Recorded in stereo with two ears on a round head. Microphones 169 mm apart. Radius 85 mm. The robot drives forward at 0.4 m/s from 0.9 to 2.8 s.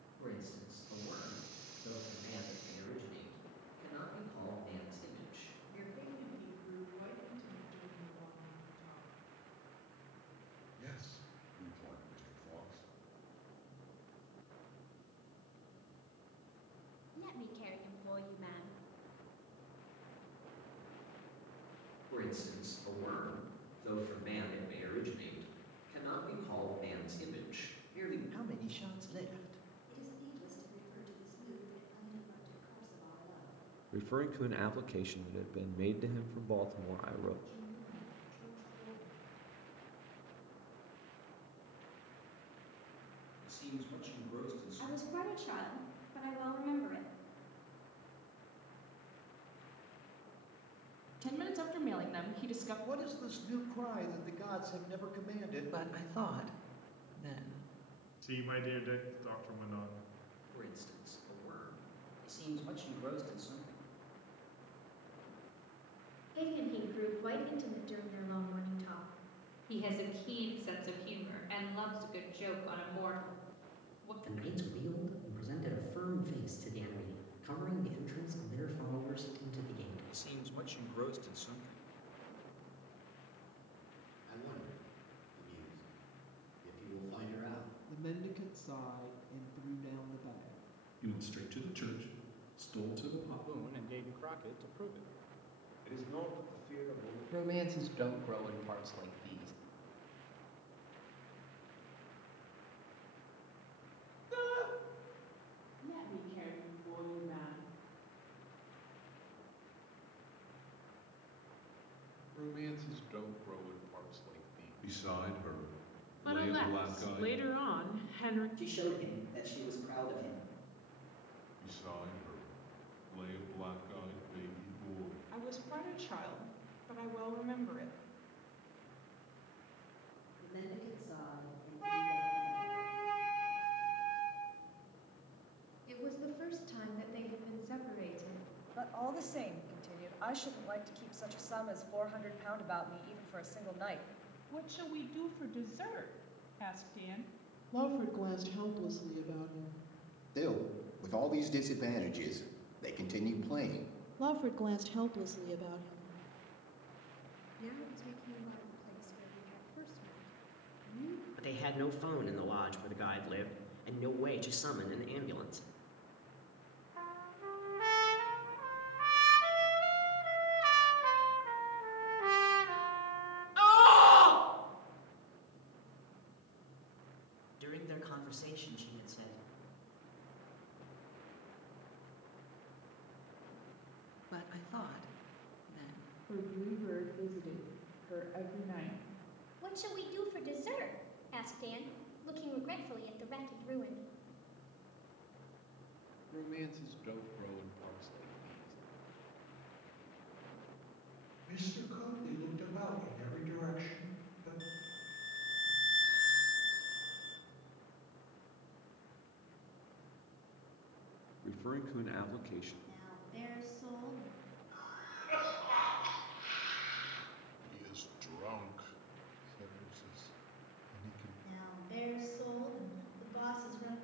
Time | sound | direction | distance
0.2 | a man speaking | 70° left (ahead or behind) | 2 m
6.0 | a woman speaking | 55° left (ahead or behind) | 4.5 m
10.8 | a man speaking | 5° right (ahead or behind) | 3.5 m
17.1 | a woman speaking | 55° left (ahead or behind) | 1.2 m
22.1 | a man speaking | 55° left (ahead or behind) | 5 m
28.3 | a man speaking | 5° right (ahead or behind) | 1.4 m
29.9 | a woman speaking | 25° left (ahead or behind) | 4 m
33.9 | a man speaking | 55° right (ahead or behind) | 0.5 m
37.5 | a woman speaking | 5° left (ahead or behind) | 6.5 m
43.4 | a man speaking | 35° left (ahead or behind) | 4 m
44.8 | a woman speaking | 45° left (ahead or behind) | 4.5 m
51.2 | a woman speaking | 5° right (ahead or behind) | 2.5 m
52.9 | a man speaking | 5° left (ahead or behind) | 2.5 m
55.7 | a woman speaking | 10° right (ahead or behind) | 1.1 m
58.2 | a man speaking | 80° left | 2.0 m
60.5 | a man speaking | 70° left (ahead or behind) | 1.9 m
62.2 | a man speaking | centre (ahead or behind) | 1.7 m
66.3 | a woman speaking | 70° left (ahead or behind) | 3 m
69.7 | a woman speaking | 30° left (ahead or behind) | 3.5 m
74.2 | a man speaking | 50° left (ahead or behind) | 3.5 m
80.1 | a man speaking | 75° left (ahead or behind) | 0.8 m
84.3 | a man speaking | 45° left (ahead or behind) | 4.5 m
87.9 | a woman speaking | 35° left (ahead or behind) | 0.9 m
91.0 | a man speaking | 80° left | 3 m
93.5 | a man speaking | 25° right (ahead or behind) | 0.8 m
95.8 | a man speaking | 40° left (ahead or behind) | 2.5 m
97.3 | a man speaking | 25° right (ahead or behind) | 1.0 m
104.3 | a shout | 5° right (ahead or behind) | 4 m
105.8 | a woman speaking | 45° left (ahead or behind) | 4.5 m
112.3 | a man speaking | centre (ahead or behind) | 1.8 m
114.8 | a man speaking | 65° left (ahead or behind) | 1.8 m
116.2 | a woman speaking | 70° left (ahead or behind) | 1.0 m
118.6 | a man speaking | 45° left (ahead or behind) | 5 m
121.6 | a man speaking | 5° left (ahead or behind) | 2.5 m
125.3 | a woman speaking | 5° left (ahead or behind) | 2 m
130.4 | a woman speaking | 55° left (ahead or behind) | 1.6 m
131.8 | a flute | centre (ahead or behind) | 1.7 m
135.9 | a woman speaking | 50° left (ahead or behind) | 1.5 m
138.8 | a woman speaking | 5° right (ahead or behind) | 0.7 m
144.5 | a woman speaking | 20° left (ahead or behind) | 0.6 m
147.7 | a woman speaking | 25° left (ahead or behind) | 1.6 m
150.3 | a man speaking | 20° left (ahead or behind) | 1.3 m
154.2 | a woman speaking | 30° right (ahead or behind) | 0.6 m
157.6 | a woman speaking | 50° left (ahead or behind) | 1.4 m
161.4 | a man speaking | 70° left (ahead or behind) | 1.0 m
167.0 | a trumpet | 25° right (ahead or behind) | 0.7 m
173.6 | a scream | 75° left (ahead or behind) | 1.3 m
177.6 | a man speaking | 90° left | 1.4 m
184.3 | a woman speaking | 70° left (ahead or behind) | 0.8 m
186.3 | a woman speaking | 15° left (ahead or behind) | 1.3 m
189.6 | a woman speaking | 15° left (ahead or behind) | 2 m
196.3 | a man speaking | 45° left (ahead or behind) | 0.9 m
201.5 | a man speaking | 55° left (ahead or behind) | 5 m
204.6 | a violin | 25° left (ahead or behind) | 0.5 m
211.4 | a man speaking | 55° left (ahead or behind) | 0.8 m
212.9 | a woman speaking | centre (ahead or behind) | 4 m
214.7 | a cough | 45° left (ahead or behind) | 4.5 m
217.6 | a man speaking | 25° right (ahead or behind) | 0.9 m
221.4 | a woman speaking | 70° left (ahead or behind) | 3.5 m